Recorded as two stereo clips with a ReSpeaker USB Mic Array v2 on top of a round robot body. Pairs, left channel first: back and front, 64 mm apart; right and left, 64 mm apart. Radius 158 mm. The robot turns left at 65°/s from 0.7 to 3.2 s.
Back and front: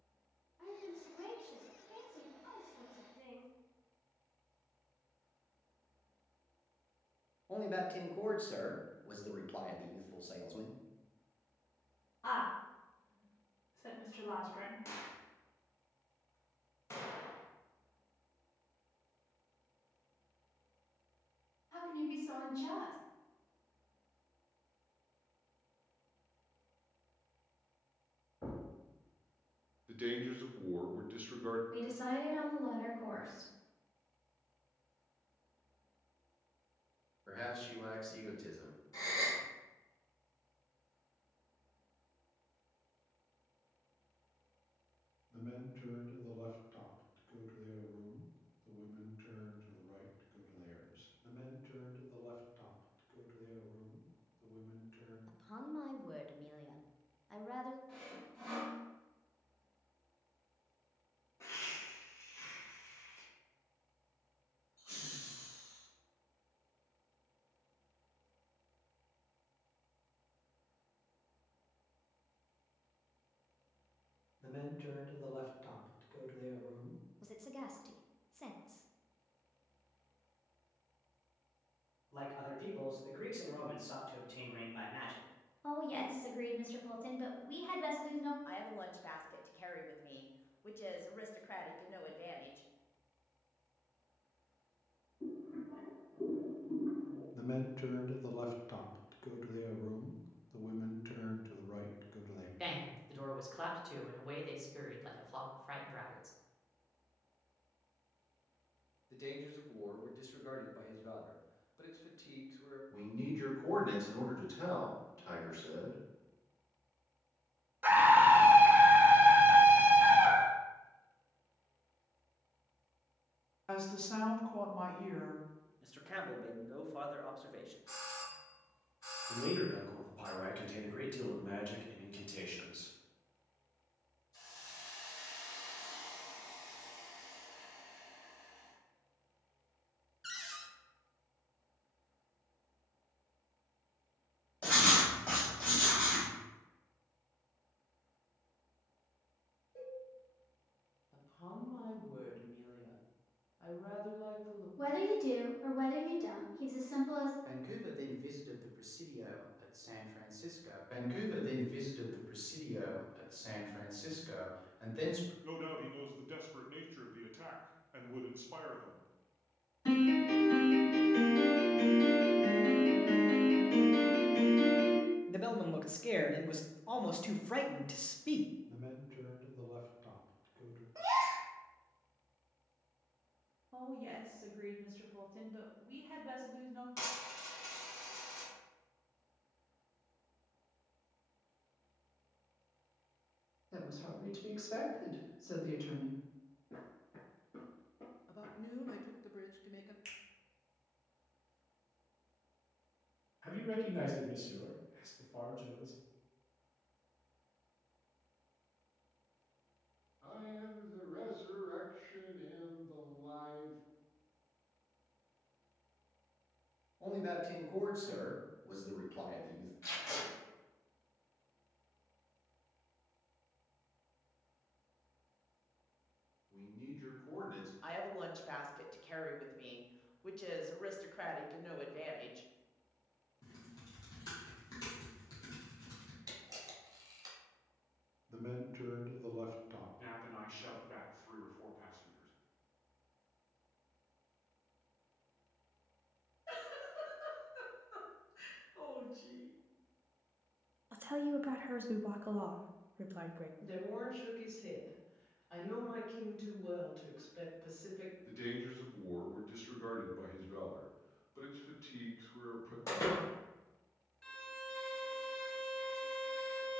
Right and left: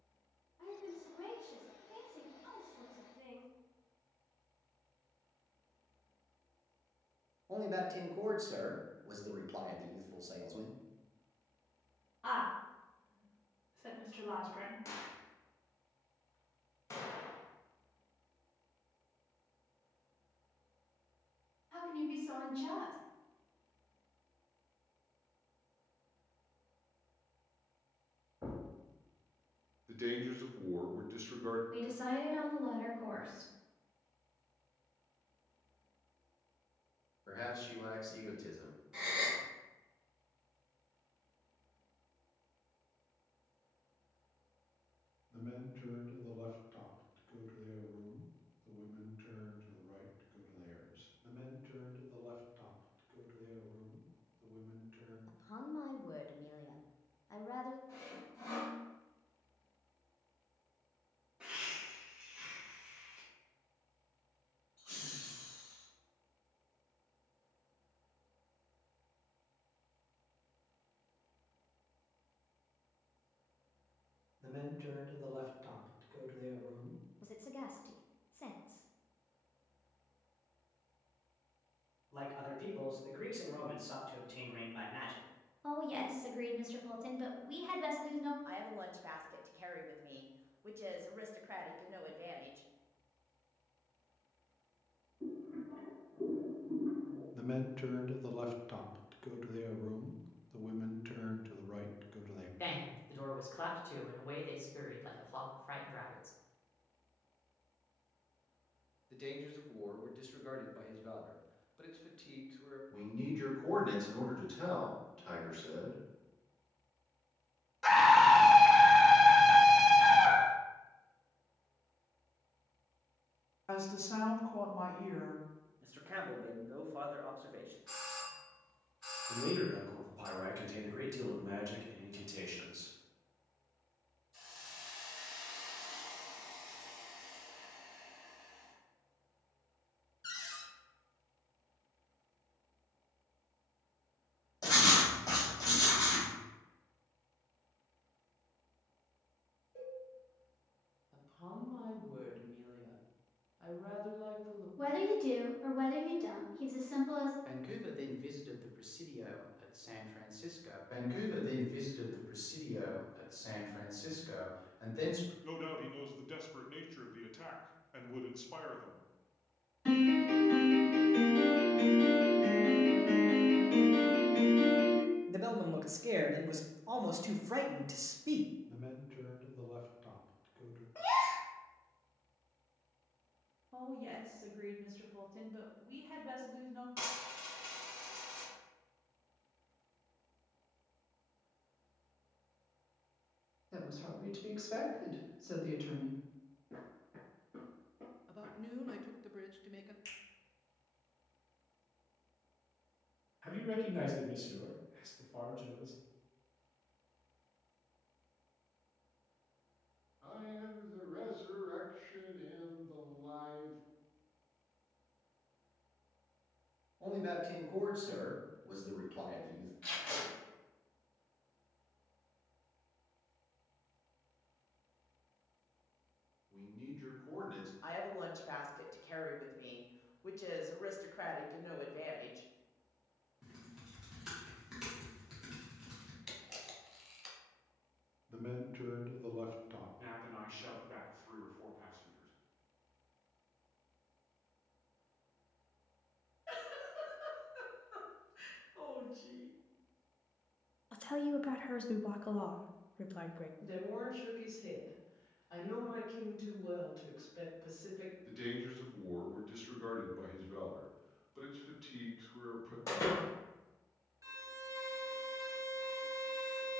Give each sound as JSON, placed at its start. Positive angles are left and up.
{"t": 0.6, "sound": "a woman speaking", "azimuth_deg": -85, "distance_m": 1.4}
{"t": 7.5, "sound": "a man speaking", "azimuth_deg": 115, "distance_m": 0.7}
{"t": 12.2, "sound": "a woman speaking", "azimuth_deg": 165, "distance_m": 1.6}
{"t": 14.8, "sound": "a gunshot", "azimuth_deg": -135, "distance_m": 0.7}
{"t": 21.7, "sound": "a woman speaking", "azimuth_deg": -165, "distance_m": 1.7}
{"t": 28.4, "sound": "a thud", "azimuth_deg": 135, "distance_m": 1.2}
{"t": 29.9, "sound": "a man speaking", "azimuth_deg": 60, "distance_m": 0.7}
{"t": 31.7, "sound": "a woman speaking", "azimuth_deg": 160, "distance_m": 1.4}
{"t": 37.3, "sound": "a man speaking", "azimuth_deg": -100, "distance_m": 1.0}
{"t": 38.9, "sound": "a gasp", "azimuth_deg": 165, "distance_m": 1.4}
{"t": 45.3, "sound": "a man speaking", "azimuth_deg": -145, "distance_m": 1.5}
{"t": 51.2, "sound": "a man speaking", "azimuth_deg": 145, "distance_m": 1.1}
{"t": 55.3, "sound": "a woman speaking", "azimuth_deg": -95, "distance_m": 0.6}
{"t": 57.9, "sound": "sawing", "azimuth_deg": -105, "distance_m": 1.4}
{"t": 61.4, "sound": "laughter", "azimuth_deg": 160, "distance_m": 0.7}
{"t": 64.8, "sound": "laughter", "azimuth_deg": -150, "distance_m": 1.4}
{"t": 74.4, "sound": "a man speaking", "azimuth_deg": 125, "distance_m": 1.2}
{"t": 77.2, "sound": "a woman speaking", "azimuth_deg": -100, "distance_m": 0.6}
{"t": 82.1, "sound": "a man speaking", "azimuth_deg": -165, "distance_m": 1.8}
{"t": 85.6, "sound": "a woman speaking", "azimuth_deg": 155, "distance_m": 0.9}
{"t": 88.5, "sound": "a woman speaking", "azimuth_deg": 135, "distance_m": 0.6}
{"t": 95.2, "sound": "boiling", "azimuth_deg": -165, "distance_m": 1.9}
{"t": 97.3, "sound": "a man speaking", "azimuth_deg": -175, "distance_m": 0.5}
{"t": 102.6, "sound": "a man speaking", "azimuth_deg": -80, "distance_m": 1.0}
{"t": 109.1, "sound": "a man speaking", "azimuth_deg": -165, "distance_m": 0.8}
{"t": 112.9, "sound": "a man speaking", "azimuth_deg": -170, "distance_m": 1.8}
{"t": 117.8, "sound": "a scream", "azimuth_deg": 5, "distance_m": 0.6}
{"t": 123.7, "sound": "a woman speaking", "azimuth_deg": -110, "distance_m": 0.7}
{"t": 125.8, "sound": "a man speaking", "azimuth_deg": 80, "distance_m": 0.7}
{"t": 127.9, "sound": "a doorbell", "azimuth_deg": -175, "distance_m": 1.8}
{"t": 129.3, "sound": "a man speaking", "azimuth_deg": 115, "distance_m": 1.3}
{"t": 134.3, "sound": "a hiss", "azimuth_deg": 180, "distance_m": 1.6}
{"t": 140.2, "sound": "a cupboard door", "azimuth_deg": -85, "distance_m": 0.5}
{"t": 144.6, "sound": "writing", "azimuth_deg": -115, "distance_m": 1.4}
{"t": 149.8, "sound": "a cowbell", "azimuth_deg": -160, "distance_m": 1.6}
{"t": 151.1, "sound": "a woman speaking", "azimuth_deg": 180, "distance_m": 0.9}
{"t": 154.8, "sound": "a woman speaking", "azimuth_deg": -165, "distance_m": 1.2}
{"t": 157.4, "sound": "a man speaking", "azimuth_deg": 15, "distance_m": 0.7}
{"t": 160.9, "sound": "a man speaking", "azimuth_deg": -105, "distance_m": 1.4}
{"t": 165.4, "sound": "a man speaking", "azimuth_deg": -15, "distance_m": 0.6}
{"t": 169.8, "sound": "a piano", "azimuth_deg": -170, "distance_m": 2.0}
{"t": 175.3, "sound": "a man speaking", "azimuth_deg": 110, "distance_m": 0.5}
{"t": 178.7, "sound": "a man speaking", "azimuth_deg": 10, "distance_m": 0.9}
{"t": 180.9, "sound": "a gasp", "azimuth_deg": -30, "distance_m": 0.6}
{"t": 183.7, "sound": "a woman speaking", "azimuth_deg": 45, "distance_m": 0.6}
{"t": 187.0, "sound": "a dropped coin", "azimuth_deg": 140, "distance_m": 1.1}
{"t": 193.7, "sound": "a woman speaking", "azimuth_deg": -170, "distance_m": 1.9}
{"t": 196.7, "sound": "footsteps", "azimuth_deg": -175, "distance_m": 1.3}
{"t": 198.3, "sound": "a man speaking", "azimuth_deg": 175, "distance_m": 0.5}
{"t": 200.1, "sound": "a finger snap", "azimuth_deg": -80, "distance_m": 1.0}
{"t": 203.4, "sound": "a man speaking", "azimuth_deg": -170, "distance_m": 1.9}
{"t": 210.2, "sound": "a man speaking", "azimuth_deg": 180, "distance_m": 1.9}
{"t": 217.0, "sound": "a man speaking", "azimuth_deg": 160, "distance_m": 1.7}
{"t": 219.8, "sound": "tape being pulled", "azimuth_deg": -160, "distance_m": 1.9}
{"t": 226.5, "sound": "a man speaking", "azimuth_deg": 180, "distance_m": 1.6}
{"t": 227.8, "sound": "a woman speaking", "azimuth_deg": -105, "distance_m": 0.8}
{"t": 233.4, "sound": "typing on a keyboard", "azimuth_deg": 170, "distance_m": 0.6}
{"t": 236.3, "sound": "a camera shutter", "azimuth_deg": 5, "distance_m": 1.0}
{"t": 238.3, "sound": "a man speaking", "azimuth_deg": 30, "distance_m": 0.7}
{"t": 240.0, "sound": "a man speaking", "azimuth_deg": 130, "distance_m": 1.5}
{"t": 246.5, "sound": "a giggle", "azimuth_deg": -170, "distance_m": 2.0}
{"t": 250.9, "sound": "a woman speaking", "azimuth_deg": -30, "distance_m": 0.5}
{"t": 253.6, "sound": "a woman speaking", "azimuth_deg": -100, "distance_m": 1.4}
{"t": 258.2, "sound": "a man speaking", "azimuth_deg": 180, "distance_m": 1.6}
{"t": 262.9, "sound": "a door slam", "azimuth_deg": -140, "distance_m": 0.9}
{"t": 264.2, "sound": "a violin", "azimuth_deg": 105, "distance_m": 0.7}